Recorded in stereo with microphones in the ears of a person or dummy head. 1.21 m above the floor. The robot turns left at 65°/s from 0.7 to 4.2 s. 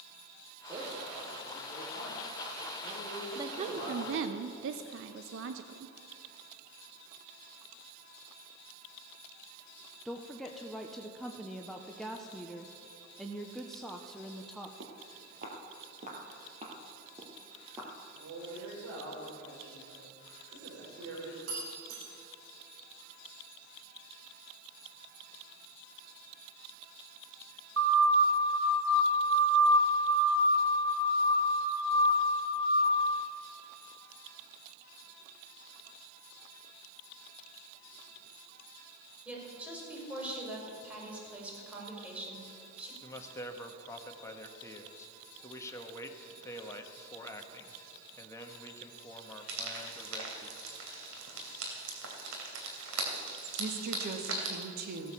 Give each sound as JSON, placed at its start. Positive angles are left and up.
{"t": 0.7, "sound": "a man speaking", "side_deg": -20, "distance_m": 4.0}
{"t": 3.4, "sound": "a woman speaking", "azimuth_deg": -15, "distance_m": 0.7}
{"t": 10.1, "sound": "a woman speaking", "side_deg": 0, "distance_m": 0.7}
{"t": 14.8, "sound": "footsteps", "side_deg": -60, "distance_m": 2.0}
{"t": 18.1, "sound": "a woman speaking", "side_deg": -80, "distance_m": 4.5}
{"t": 21.5, "sound": "breaking glass", "side_deg": -75, "distance_m": 5.5}
{"t": 27.8, "sound": "a siren", "side_deg": -80, "distance_m": 2.0}
{"t": 39.2, "sound": "a woman speaking", "side_deg": -5, "distance_m": 5.0}
{"t": 43.0, "sound": "a man speaking", "side_deg": 20, "distance_m": 1.3}
{"t": 49.5, "sound": "frying", "side_deg": -75, "distance_m": 2.5}
{"t": 53.6, "sound": "a woman speaking", "side_deg": -50, "distance_m": 1.3}